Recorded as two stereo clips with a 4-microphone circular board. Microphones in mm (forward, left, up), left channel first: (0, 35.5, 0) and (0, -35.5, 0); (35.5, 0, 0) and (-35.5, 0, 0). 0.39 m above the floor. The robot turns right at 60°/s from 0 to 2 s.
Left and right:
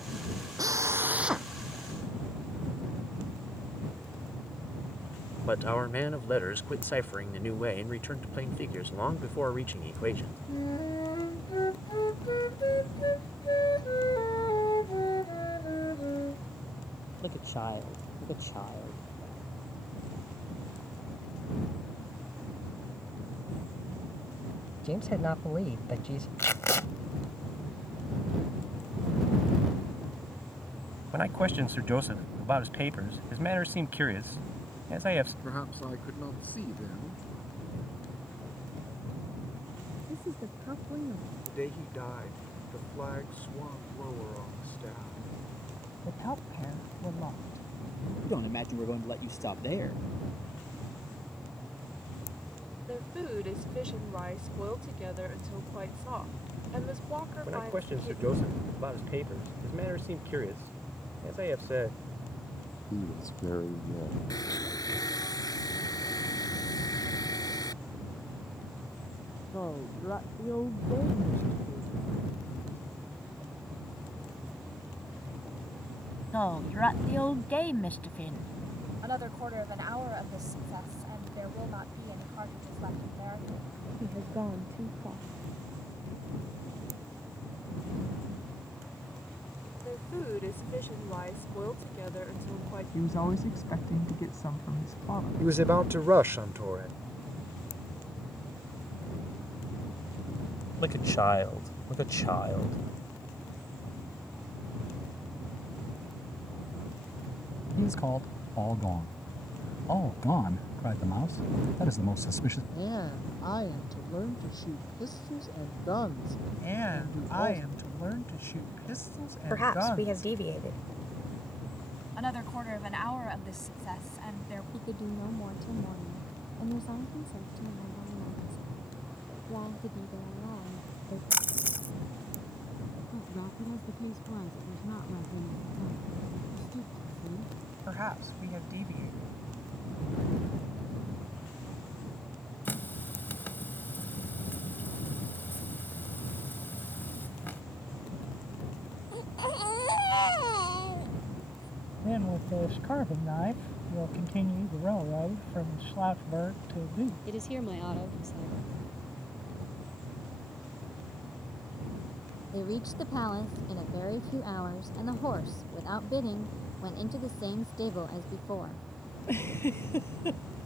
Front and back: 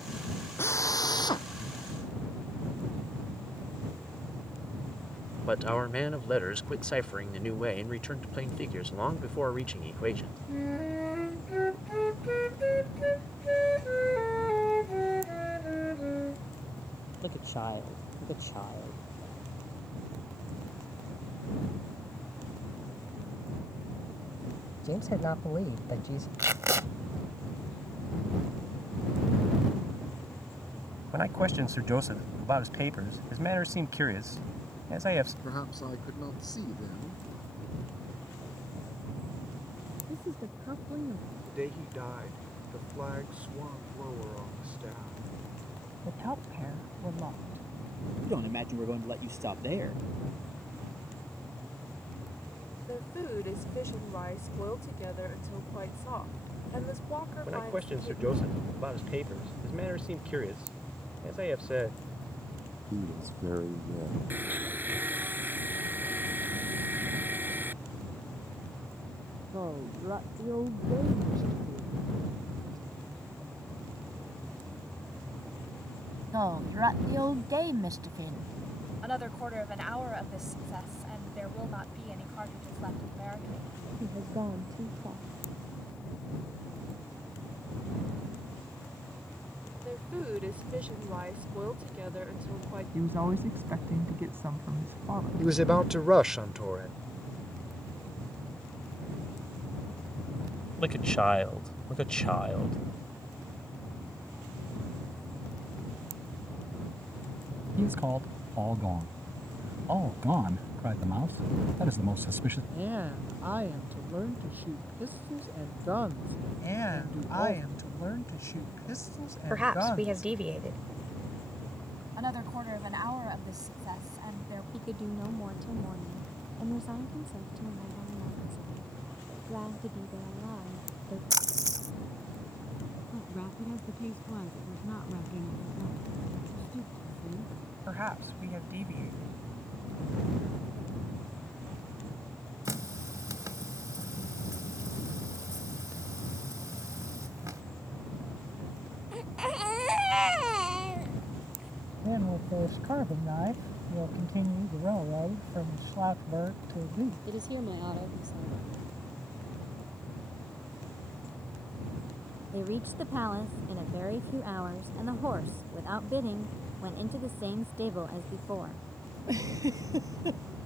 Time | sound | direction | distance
0.6 | a drill | 55° right | ?
5.5 | a man speaking | 65° left | ?
10.5 | a flute | 90° left | ?
17.2 | a man speaking | 45° left | ?
24.8 | a man speaking | 15° left | ?
26.4 | tape being pulled | 135° left | ?
31.1 | a man speaking | 145° right | ?
35.4 | a man speaking | 25° left | ?
40.1 | a woman speaking | 140° right | ?
41.5 | a woman speaking | 130° left | ?
46.0 | a woman speaking | 125° left | ?
48.3 | a man speaking | 135° left | ?
52.9 | a woman speaking | 20° right | ?
57.5 | a man speaking | 115° right | ?
62.9 | a man speaking | 130° left | ?
64.3 | a blender | 120° left | ?
69.5 | a woman speaking | 150° left | ?
76.3 | a woman speaking | 155° left | ?
79.0 | a woman speaking | 95° right | ?
84.0 | a woman speaking | 145° right | ?
89.8 | a woman speaking | 125° left | ?
92.9 | a woman speaking | 125° left | ?
95.4 | a man speaking | 100° right | ?
100.8 | a man speaking | 75° left | ?
107.8 | a man speaking | 125° left | ?
112.7 | a woman speaking | 115° left | ?
116.6 | a woman speaking | 40° left | ?
119.5 | a woman speaking | 110° left | ?
122.2 | a woman speaking | 175° left | ?
124.7 | a woman speaking | 95° left | ?
131.3 | a splash | 150° right | ?
133.1 | a woman speaking | 70° left | ?
137.9 | a woman speaking | 125° right | ?
142.7 | a running tap | 150° left | ?
149.1 | a baby crying | 100° left | ?
152.0 | a man speaking | 160° left | ?
157.3 | a woman speaking | 175° left | ?
162.5 | a woman speaking | 120° left | ?
169.3 | a giggle | 145° left | ?